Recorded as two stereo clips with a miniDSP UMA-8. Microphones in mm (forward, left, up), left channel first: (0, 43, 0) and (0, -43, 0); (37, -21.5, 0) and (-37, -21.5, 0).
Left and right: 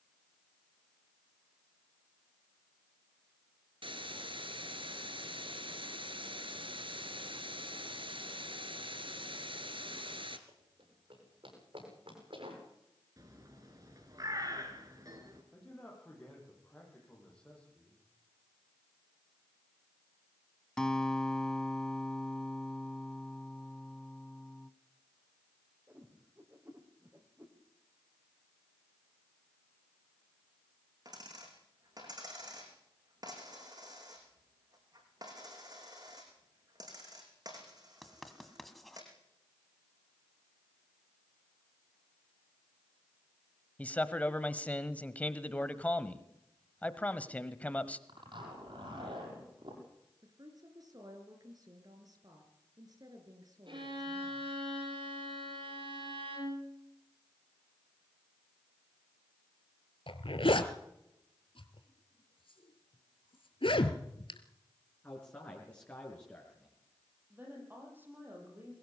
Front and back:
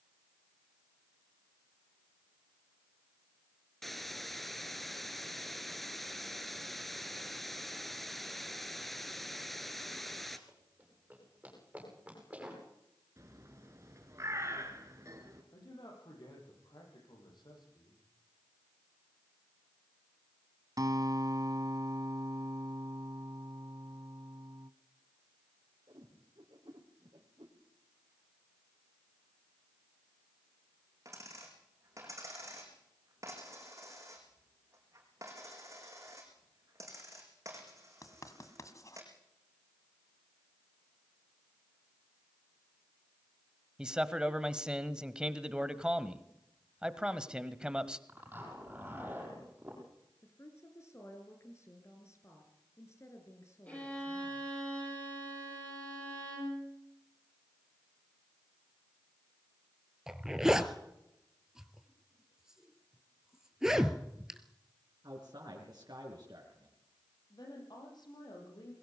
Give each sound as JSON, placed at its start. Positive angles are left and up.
{"t": 3.8, "sound": "a hiss", "azimuth_deg": -85, "distance_m": 1.8}
{"t": 10.5, "sound": "running footsteps", "azimuth_deg": -110, "distance_m": 9.5}
{"t": 13.2, "sound": "a bird", "azimuth_deg": -135, "distance_m": 3.0}
{"t": 15.5, "sound": "a man speaking", "azimuth_deg": 10, "distance_m": 10.0}
{"t": 20.8, "sound": "a guitar", "azimuth_deg": 170, "distance_m": 1.3}
{"t": 25.9, "sound": "a whoosh", "azimuth_deg": -155, "distance_m": 4.0}
{"t": 31.1, "sound": "a dropped coin", "azimuth_deg": -135, "distance_m": 5.5}
{"t": 38.0, "sound": "writing", "azimuth_deg": 0, "distance_m": 1.8}
{"t": 43.8, "sound": "a man speaking", "azimuth_deg": 125, "distance_m": 1.0}
{"t": 48.1, "sound": "a zipper", "azimuth_deg": -115, "distance_m": 8.5}
{"t": 50.2, "sound": "a woman speaking", "azimuth_deg": -50, "distance_m": 3.5}
{"t": 53.7, "sound": "a violin", "azimuth_deg": -70, "distance_m": 9.0}
{"t": 60.1, "sound": "a zipper", "azimuth_deg": 100, "distance_m": 1.4}
{"t": 65.0, "sound": "a man speaking", "azimuth_deg": 160, "distance_m": 4.0}
{"t": 67.3, "sound": "a woman speaking", "azimuth_deg": -25, "distance_m": 8.5}